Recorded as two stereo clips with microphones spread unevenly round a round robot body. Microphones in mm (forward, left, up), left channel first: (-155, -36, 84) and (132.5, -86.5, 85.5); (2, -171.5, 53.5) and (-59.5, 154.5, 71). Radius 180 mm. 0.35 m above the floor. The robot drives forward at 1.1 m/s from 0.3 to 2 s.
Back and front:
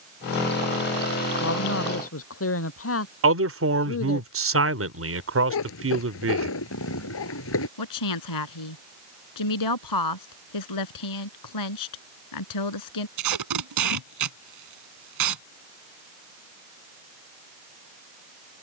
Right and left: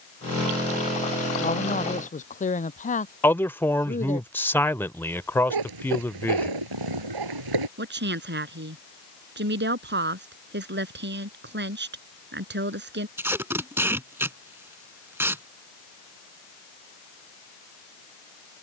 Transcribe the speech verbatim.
Columbus was clearing a path. Other forms moved silently across the field of vision. What chance had he? Jimmie Dale paused, his left hand clenched until the skin...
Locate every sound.
1.4 s a man speaking: 145° right; by 4.2 s 150° right
3.2 s a man speaking: straight ahead
5.5 s a cat meowing: 120° left
7.8 s a woman speaking: 160° left
13.2 s tape being pulled: 15° left